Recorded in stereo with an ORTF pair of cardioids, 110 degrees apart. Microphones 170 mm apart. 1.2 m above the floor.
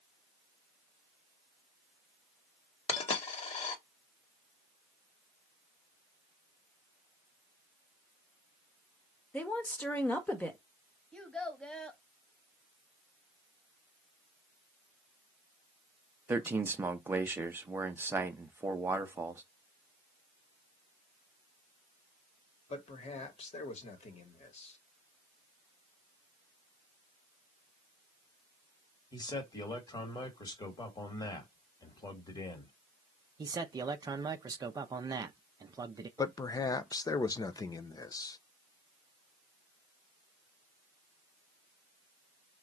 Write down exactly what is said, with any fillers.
They want stirring up a bit. You go, girl. Thirteen small glaciers were in sight and four waterfalls. But perhaps there was nothing in this. He set the electron microscope up on that and plugged it in. He set the electron microscope up on that and plugged it in. But perhaps there was nothing in this.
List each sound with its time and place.
2.9 s a dropped coin: 40° left, 1.5 m
9.3 s a woman speaking: 10° left, 1.2 m
11.1 s a child speaking: 5° left, 1.4 m
16.3 s a man speaking: 10° right, 0.9 m
22.7 s a man speaking: 40° left, 1.4 m
29.1 s a man speaking: 25° left, 1.5 m
33.4 s a man speaking: 20° right, 0.7 m
36.2 s a man speaking: 20° left, 0.6 m